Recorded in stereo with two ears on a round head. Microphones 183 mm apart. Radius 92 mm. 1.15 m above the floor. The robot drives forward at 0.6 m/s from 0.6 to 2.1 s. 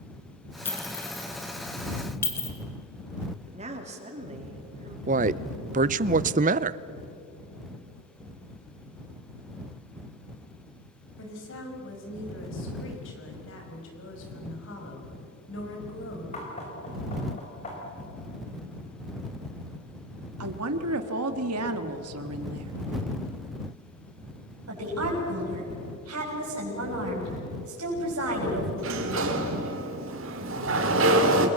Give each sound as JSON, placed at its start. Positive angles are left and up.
{"t": 0.7, "sound": "a clink", "side_deg": 10, "distance_m": 3.0}
{"t": 3.5, "sound": "a woman speaking", "side_deg": -35, "distance_m": 3.0}
{"t": 5.1, "sound": "a man speaking", "side_deg": -40, "distance_m": 0.6}
{"t": 11.2, "sound": "a woman speaking", "side_deg": 65, "distance_m": 5.5}
{"t": 16.3, "sound": "knocking", "side_deg": 35, "distance_m": 5.0}
{"t": 20.4, "sound": "a woman speaking", "side_deg": -90, "distance_m": 1.7}
{"t": 24.7, "sound": "a woman speaking", "side_deg": -85, "distance_m": 7.5}
{"t": 28.8, "sound": "a sliding door", "side_deg": -70, "distance_m": 2.5}